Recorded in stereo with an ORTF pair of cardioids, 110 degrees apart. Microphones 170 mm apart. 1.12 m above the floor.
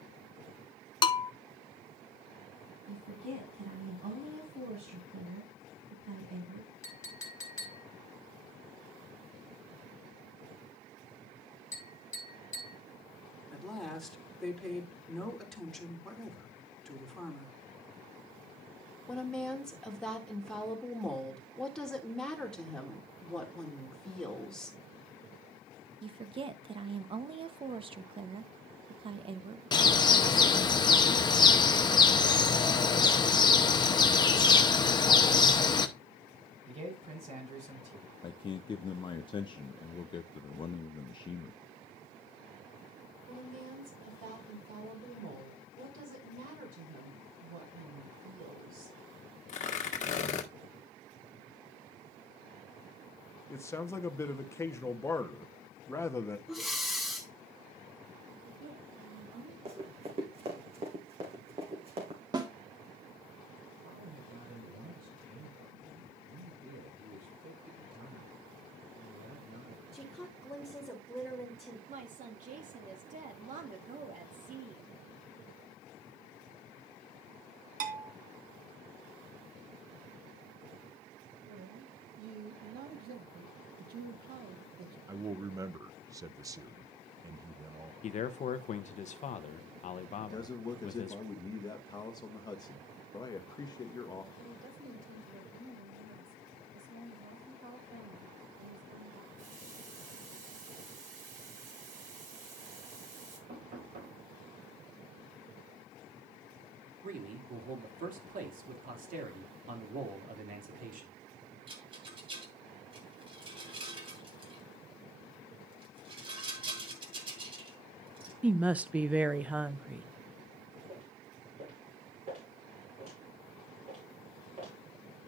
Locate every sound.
1.0 s a bell: 30° left, 0.6 m
2.9 s a woman speaking: 45° right, 6 m
6.8 s a clink: 20° left, 3 m
13.5 s a woman speaking: 5° left, 3 m
19.1 s a woman speaking: 5° left, 2.5 m
26.0 s a woman speaking: 30° right, 1.0 m
29.7 s a bird: 25° left, 0.8 m
36.7 s a man speaking: 45° right, 4.5 m
38.2 s a man speaking: 30° left, 0.6 m
43.3 s a woman speaking: 60° right, 5.5 m
49.5 s tearing paper: 45° left, 1.5 m
53.5 s a man speaking: 15° left, 1.0 m
56.5 s breathing: straight ahead, 2.0 m
58.3 s a woman speaking: 60° right, 3 m
59.6 s running footsteps: 35° right, 3.5 m
62.3 s a snare drum: 25° right, 1.6 m
63.8 s a man speaking: 55° right, 5 m
69.9 s a woman speaking: straight ahead, 3 m
71.9 s a woman speaking: 50° right, 2 m
77.8 s a bell: 50° right, 1.2 m
81.5 s a man speaking: 65° right, 1.6 m
85.1 s a man speaking: 20° right, 0.7 m
88.0 s a man speaking: 45° left, 0.8 m
90.2 s a man speaking: 25° left, 1.3 m
94.4 s a woman speaking: 55° right, 5 m
99.3 s a running tap: 50° right, 3.5 m
103.5 s knocking: 60° right, 5.5 m
107.0 s a man speaking: 50° right, 2.5 m
111.7 s a rattle: 30° right, 2.5 m
118.4 s a woman speaking: 10° right, 0.5 m
120.9 s footsteps: 40° right, 5.5 m